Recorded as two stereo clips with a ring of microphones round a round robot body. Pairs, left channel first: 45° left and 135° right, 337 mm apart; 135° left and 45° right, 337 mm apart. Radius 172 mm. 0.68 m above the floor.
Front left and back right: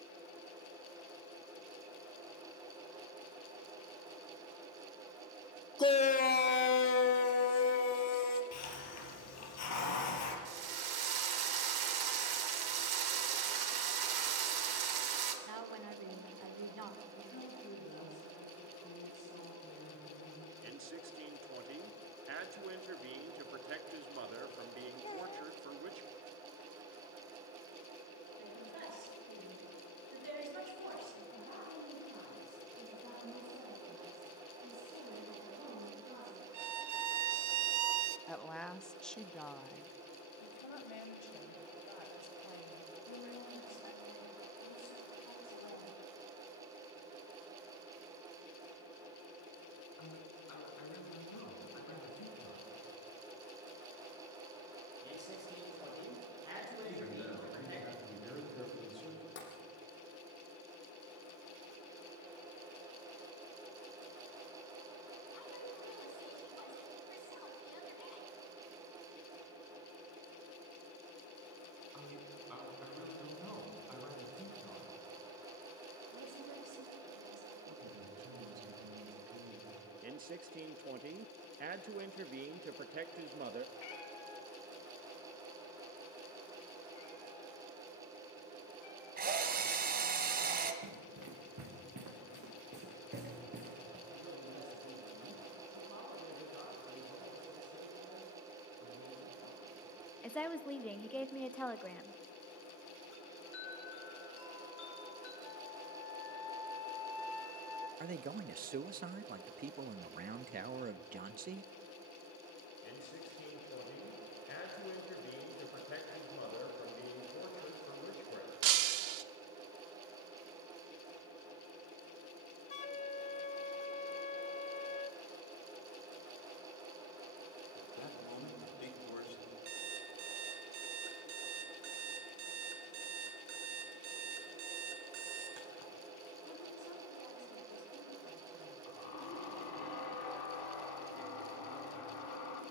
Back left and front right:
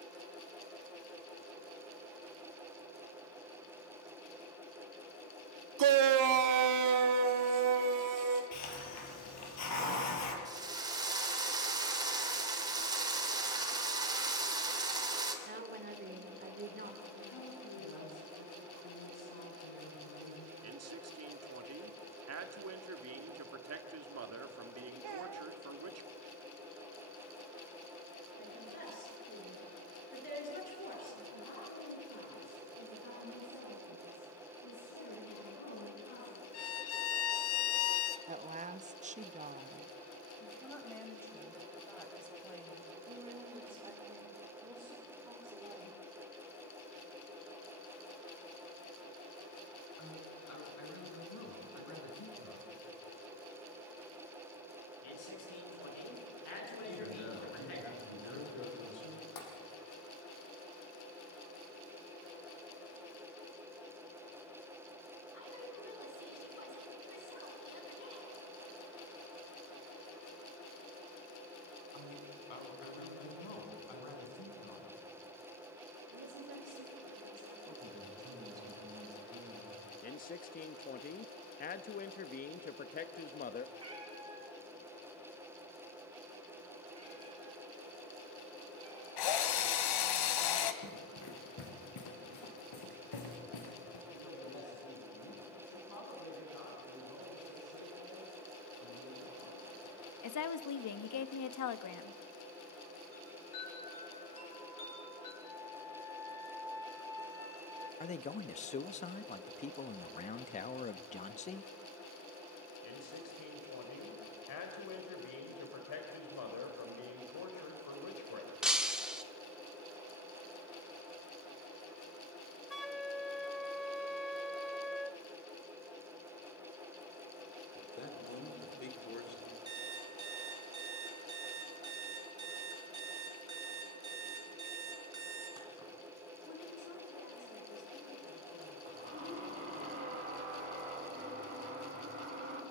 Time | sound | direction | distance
5.8 | a shout | 35° right | 1.0 m
8.5 | a hiss | 90° left | 4.5 m
10.4 | a drill | 125° right | 3 m
15.4 | a woman speaking | 110° right | 2 m
17.1 | a woman speaking | 115° left | 9 m
20.6 | a man speaking | 85° right | 1.7 m
25.0 | a child speaking | 30° right | 1.2 m
28.4 | a woman speaking | 160° right | 9 m
31.3 | a woman speaking | 155° left | 8.5 m
36.5 | a violin | 175° right | 0.8 m
38.3 | a woman speaking | 40° right | 0.7 m
40.4 | a woman speaking | 50° left | 4.5 m
43.1 | a woman speaking | 30° left | 2.5 m
50.0 | a man speaking | 90° left | 7 m
55.0 | a man speaking | 145° left | 9 m
56.9 | a man speaking | 135° left | 9.5 m
59.4 | tapping | 100° left | 5 m
65.3 | a woman speaking | 80° left | 6.5 m
71.9 | a man speaking | 140° left | 6.5 m
76.1 | a woman speaking | 100° right | 2.5 m
77.7 | a man speaking | 125° right | 6.5 m
80.0 | a man speaking | straight behind | 0.6 m
83.8 | a cat meowing | 30° left | 4 m
89.2 | a drill | 160° left | 2.0 m
90.8 | running footsteps | 170° right | 4.5 m
94.1 | a man speaking | 175° left | 5.5 m
100.2 | a woman speaking | 130° left | 1.0 m
103.1 | a chime | 100° left | 7.5 m
105.4 | a flute | 55° left | 3 m
108.0 | a man speaking | 175° right | 0.5 m
112.8 | a man speaking | 105° left | 2.5 m
118.6 | breaking glass | 135° right | 1.1 m
122.7 | a flute | 45° left | 0.6 m
127.8 | a man speaking | 75° left | 2.5 m
129.7 | an alarm clock | 125° right | 5 m
136.4 | a woman speaking | 85° left | 3 m
138.8 | a squeak | 25° left | 4.5 m